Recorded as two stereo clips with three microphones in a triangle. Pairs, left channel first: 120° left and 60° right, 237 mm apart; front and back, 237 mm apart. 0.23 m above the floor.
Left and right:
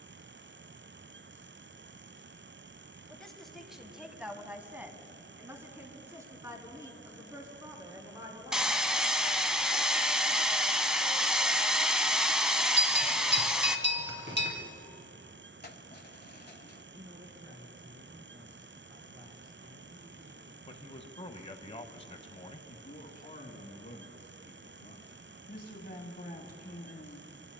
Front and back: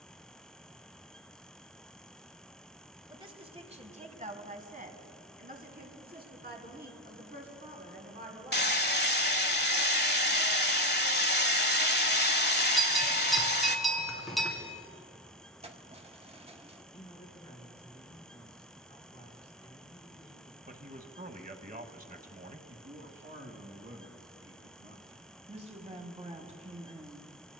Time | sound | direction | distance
3.1 | a woman speaking | 160° right | 1.2 m
8.5 | hammering | 25° left | 0.9 m
12.8 | a bell | 90° right | 2 m
15.6 | keys jangling | 125° left | 1.0 m
16.9 | a man speaking | 60° right | 3 m
20.7 | a man speaking | 165° left | 1.1 m
22.7 | a man speaking | 170° left | 2 m
25.5 | a woman speaking | 135° left | 1.3 m